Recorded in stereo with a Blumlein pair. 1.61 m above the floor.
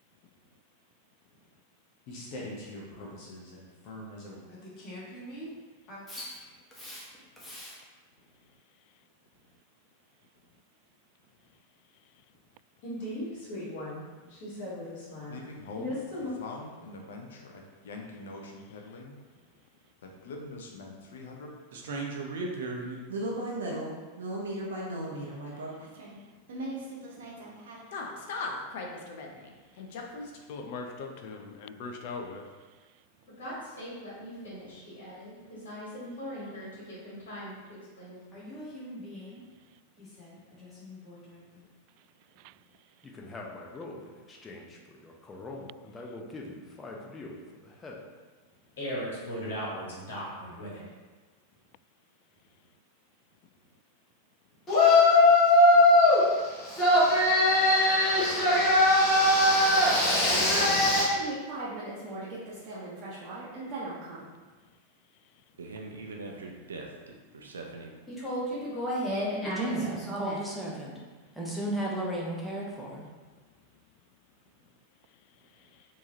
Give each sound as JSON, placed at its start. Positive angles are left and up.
{"t": 2.1, "sound": "a man speaking", "azimuth_deg": 45, "distance_m": 0.8}
{"t": 4.5, "sound": "a woman speaking", "azimuth_deg": 30, "distance_m": 1.4}
{"t": 6.1, "sound": "a splash", "azimuth_deg": 10, "distance_m": 0.9}
{"t": 12.8, "sound": "a woman speaking", "azimuth_deg": 50, "distance_m": 1.6}
{"t": 15.3, "sound": "a man speaking", "azimuth_deg": 60, "distance_m": 0.5}
{"t": 21.7, "sound": "a man speaking", "azimuth_deg": -60, "distance_m": 0.7}
{"t": 23.1, "sound": "a woman speaking", "azimuth_deg": -65, "distance_m": 0.7}
{"t": 25.8, "sound": "a woman speaking", "azimuth_deg": -60, "distance_m": 1.0}
{"t": 27.9, "sound": "a woman speaking", "azimuth_deg": 55, "distance_m": 0.7}
{"t": 30.5, "sound": "a man speaking", "azimuth_deg": 45, "distance_m": 0.5}
{"t": 33.3, "sound": "a woman speaking", "azimuth_deg": 55, "distance_m": 1.8}
{"t": 38.3, "sound": "a woman speaking", "azimuth_deg": 15, "distance_m": 1.5}
{"t": 43.0, "sound": "a man speaking", "azimuth_deg": 20, "distance_m": 0.7}
{"t": 48.8, "sound": "a man speaking", "azimuth_deg": 60, "distance_m": 1.7}
{"t": 54.7, "sound": "a shout", "azimuth_deg": 25, "distance_m": 1.7}
{"t": 61.1, "sound": "a woman speaking", "azimuth_deg": -25, "distance_m": 1.1}
{"t": 65.6, "sound": "a man speaking", "azimuth_deg": -70, "distance_m": 0.6}
{"t": 68.1, "sound": "a woman speaking", "azimuth_deg": 15, "distance_m": 1.6}
{"t": 69.5, "sound": "a woman speaking", "azimuth_deg": 0, "distance_m": 0.9}